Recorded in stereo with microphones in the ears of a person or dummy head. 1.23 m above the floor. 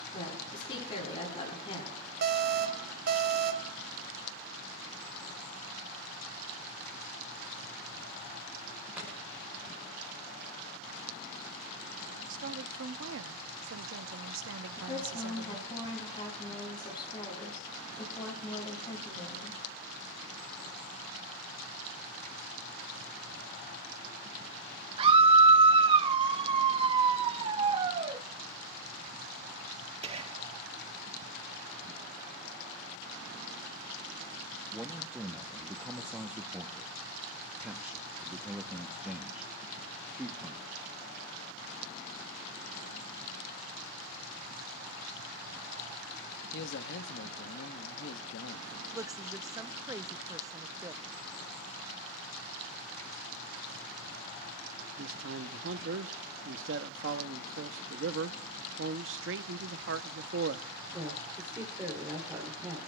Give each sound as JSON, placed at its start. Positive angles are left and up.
{"t": 0.1, "sound": "a woman speaking", "side_deg": 30, "distance_m": 9.0}
{"t": 2.2, "sound": "an alarm", "side_deg": -60, "distance_m": 0.9}
{"t": 9.0, "sound": "chopping", "side_deg": -5, "distance_m": 9.5}
{"t": 12.3, "sound": "a woman speaking", "side_deg": -70, "distance_m": 0.8}
{"t": 14.7, "sound": "a woman speaking", "side_deg": 30, "distance_m": 7.0}
{"t": 25.0, "sound": "a scream", "side_deg": -30, "distance_m": 1.0}
{"t": 30.0, "sound": "whispering", "side_deg": -30, "distance_m": 1.1}
{"t": 34.7, "sound": "a man speaking", "side_deg": -5, "distance_m": 0.8}
{"t": 46.5, "sound": "a man speaking", "side_deg": 65, "distance_m": 1.0}
{"t": 48.9, "sound": "a woman speaking", "side_deg": -15, "distance_m": 0.5}
{"t": 55.0, "sound": "a man speaking", "side_deg": -60, "distance_m": 0.7}
{"t": 60.9, "sound": "a woman speaking", "side_deg": -15, "distance_m": 3.0}